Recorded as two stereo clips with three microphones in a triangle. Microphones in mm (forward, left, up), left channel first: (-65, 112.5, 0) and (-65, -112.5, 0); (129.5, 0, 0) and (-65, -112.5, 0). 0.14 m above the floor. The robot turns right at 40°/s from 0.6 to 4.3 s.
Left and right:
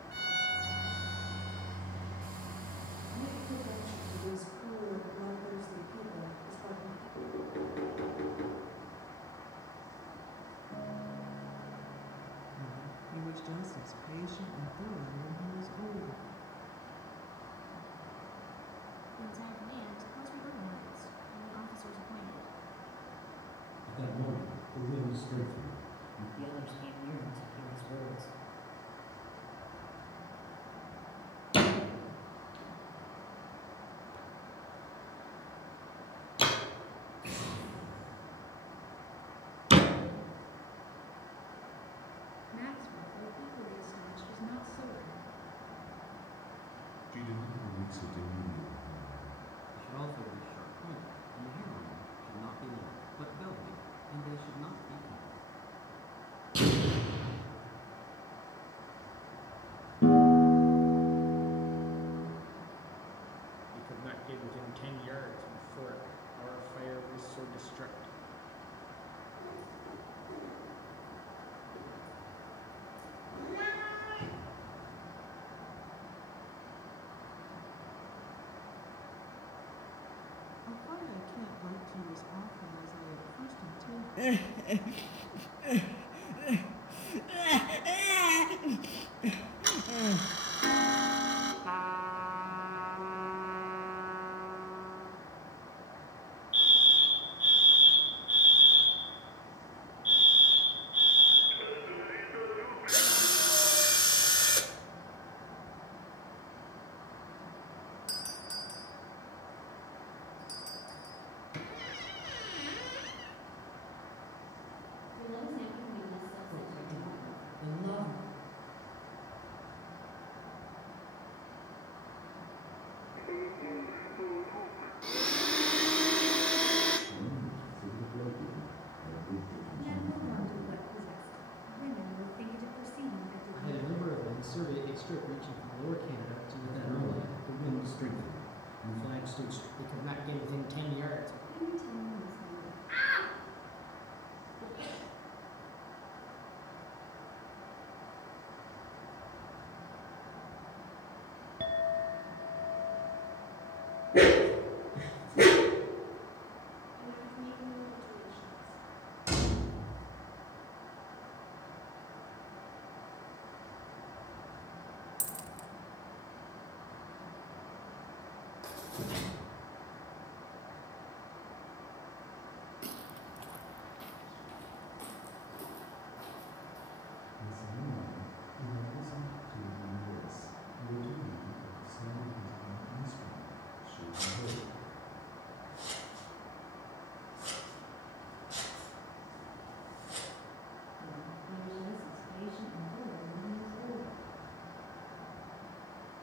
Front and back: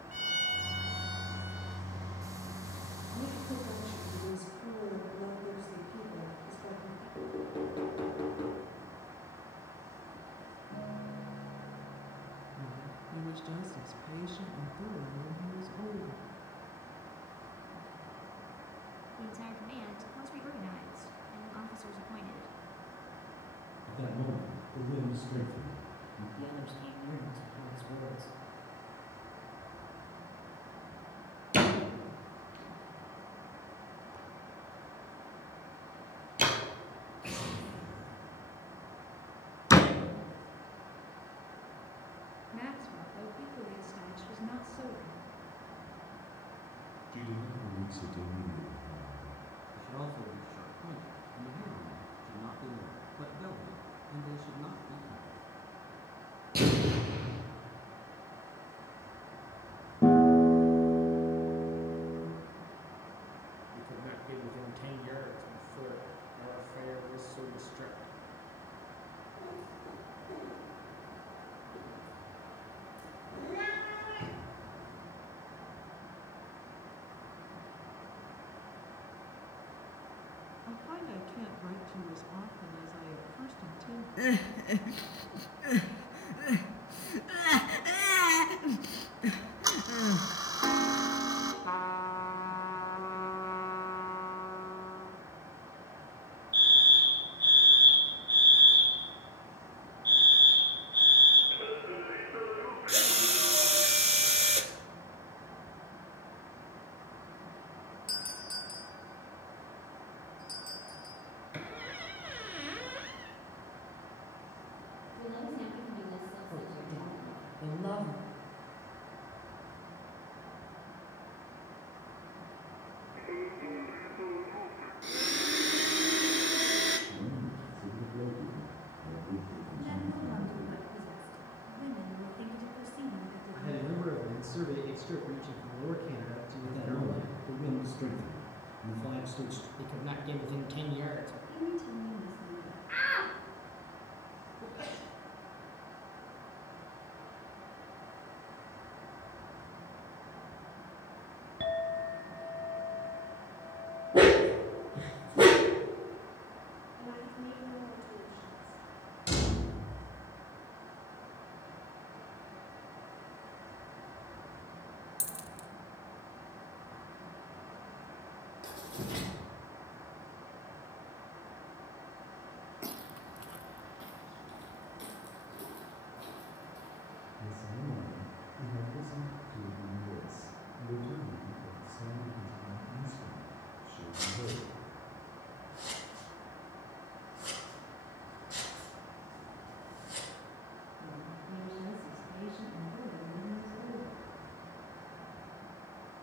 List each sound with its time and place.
0.1 s a violin: 105° right, 0.8 m; by 1.8 s 60° right, 0.8 m
3.1 s a woman speaking: 60° right, 5 m; by 7.0 s 15° right, 5 m
7.2 s knocking: 95° left, 2.5 m
10.7 s a guitar: 20° left, 3 m
12.6 s a woman speaking: 135° right, 1.0 m
19.2 s a woman speaking: 125° left, 1.0 m
23.9 s a man speaking: 50° left, 5 m
26.4 s a man speaking: 35° left, 2.5 m
31.5 s a door slam: 160° left, 2.5 m
37.2 s an explosion: 55° right, 3.5 m
39.7 s a door slam: 40° right, 1.0 m
42.5 s a woman speaking: 115° left, 2.5 m
47.1 s a man speaking: 95° left, 2 m
49.8 s a man speaking: 165° left, 1.4 m
56.5 s an explosion: 100° right, 2.5 m
60.0 s a guitar: 105° left, 2.5 m
63.7 s a man speaking: 175° right, 1.6 m
69.4 s a cat meowing: 75° left, 4.5 m
74.2 s a cupboard door: 125° right, 3 m
80.7 s a woman speaking: 130° left, 1.0 m
84.2 s crying: 35° left, 0.6 m
89.3 s ticking: 80° right, 0.9 m
91.6 s a trumpet: 20° right, 0.9 m
96.5 s a fire alarm: 170° right, 3 m
101.5 s singing: 80° right, 1.9 m
102.9 s a drill: 160° left, 0.7 m
108.1 s a doorbell: 75° left, 3.5 m
111.5 s a squeak: 130° left, 0.6 m
115.2 s a woman speaking: 40° left, 6.5 m
116.5 s a woman speaking: 50° right, 4 m
123.2 s singing: 155° left, 0.8 m
125.0 s a blender: 175° left, 1.1 m
127.1 s a man speaking: 165° left, 4.5 m
129.8 s a woman speaking: 135° right, 2.5 m
133.6 s a man speaking: 140° left, 1.7 m
136.6 s a man speaking: 85° left, 2 m
139.8 s a man speaking: 140° right, 1.5 m
141.5 s a woman speaking: 15° left, 4 m
142.9 s a shout: 110° left, 2.5 m
144.6 s a sneeze: 40° right, 1.7 m
151.6 s a clink: 135° right, 1.1 m
154.1 s a dog barking: 140° left, 2.5 m
157.0 s a woman speaking: 45° right, 5 m
159.3 s a door slam: 10° right, 4 m
165.2 s a dropped coin: 110° right, 0.7 m
168.6 s writing: 165° left, 6 m
172.8 s footsteps: 70° right, 0.5 m; by 177.3 s 165° left, 6 m
177.4 s a man speaking: 110° left, 4.5 m
184.1 s scissors: 150° right, 6 m
191.0 s a woman speaking: 155° right, 2.5 m